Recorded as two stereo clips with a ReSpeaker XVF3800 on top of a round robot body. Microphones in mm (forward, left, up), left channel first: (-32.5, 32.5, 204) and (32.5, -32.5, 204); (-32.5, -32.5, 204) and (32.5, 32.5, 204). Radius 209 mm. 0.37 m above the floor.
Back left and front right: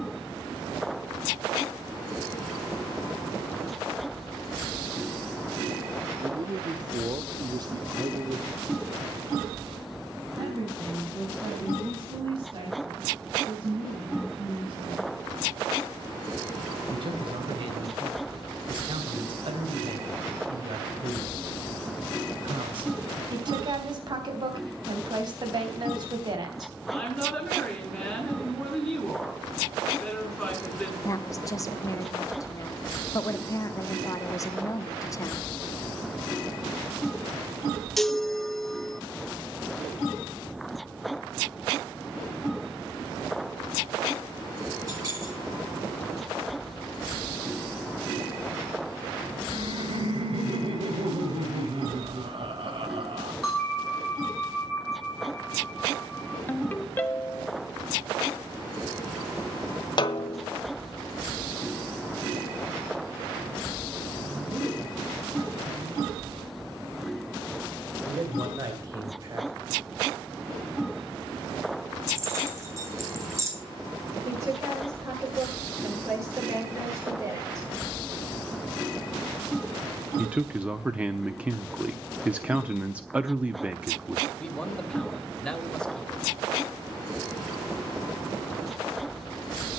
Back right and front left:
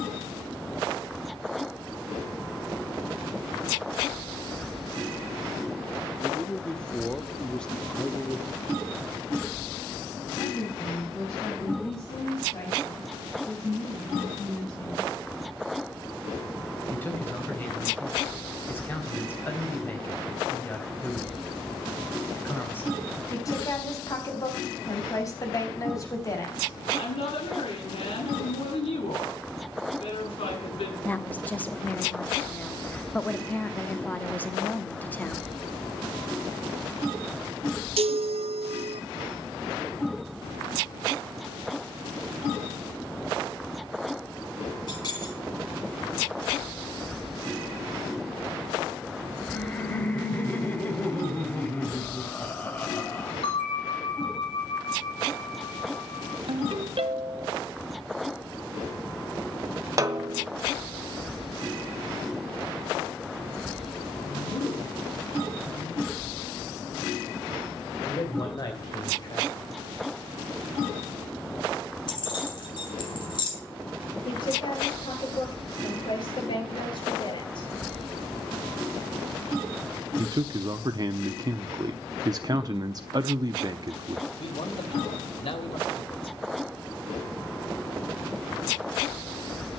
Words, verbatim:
Pocketbook and place the banknotes within it. I'm not a married man any more than you are. Better if I had been... That was just what Mary wanted to know, but what apparently her father was unwilling to tell. I did one night king tracking. He took out his pocketbook and placed the banknotes within it. He took his offered hand mechanically, his countenance utterly vacant with... We won the power. Now we must keep it.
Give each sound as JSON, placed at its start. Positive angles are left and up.
{"t": 6.2, "sound": "a man speaking", "azimuth_deg": -60, "distance_m": 1.0}
{"t": 10.4, "sound": "a woman speaking", "azimuth_deg": -85, "distance_m": 4.0}
{"t": 16.9, "sound": "a man speaking", "azimuth_deg": -70, "distance_m": 3.5}
{"t": 23.3, "sound": "a woman speaking", "azimuth_deg": -85, "distance_m": 4.0}
{"t": 26.9, "sound": "a woman speaking", "azimuth_deg": -140, "distance_m": 7.0}
{"t": 31.1, "sound": "a woman speaking", "azimuth_deg": 160, "distance_m": 1.7}
{"t": 38.0, "sound": "a chime", "azimuth_deg": 45, "distance_m": 0.5}
{"t": 44.9, "sound": "keys jangling", "azimuth_deg": -95, "distance_m": 8.5}
{"t": 49.5, "sound": "laughter", "azimuth_deg": -65, "distance_m": 2.5}
{"t": 53.4, "sound": "a bell", "azimuth_deg": -135, "distance_m": 6.5}
{"t": 56.5, "sound": "a ringtone", "azimuth_deg": 65, "distance_m": 1.2}
{"t": 60.0, "sound": "a snare drum", "azimuth_deg": 100, "distance_m": 1.2}
{"t": 64.2, "sound": "a woman speaking", "azimuth_deg": -95, "distance_m": 7.0}
{"t": 68.1, "sound": "a man speaking", "azimuth_deg": -95, "distance_m": 2.5}
{"t": 72.1, "sound": "keys jangling", "azimuth_deg": -105, "distance_m": 4.0}
{"t": 74.2, "sound": "a woman speaking", "azimuth_deg": -105, "distance_m": 9.5}
{"t": 80.2, "sound": "a man speaking", "azimuth_deg": 25, "distance_m": 1.0}
{"t": 84.4, "sound": "a man speaking", "azimuth_deg": -145, "distance_m": 2.5}